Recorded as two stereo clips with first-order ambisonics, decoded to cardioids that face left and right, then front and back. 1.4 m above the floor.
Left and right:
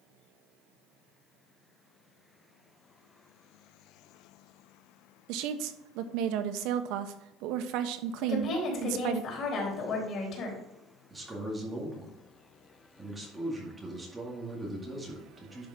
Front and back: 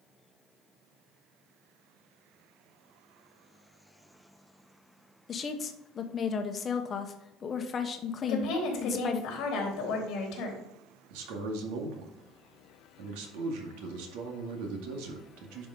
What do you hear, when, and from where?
5.3 s a woman speaking: 65° right, 1.0 m
8.2 s a woman speaking: 40° left, 4 m
11.1 s a man speaking: 175° right, 2 m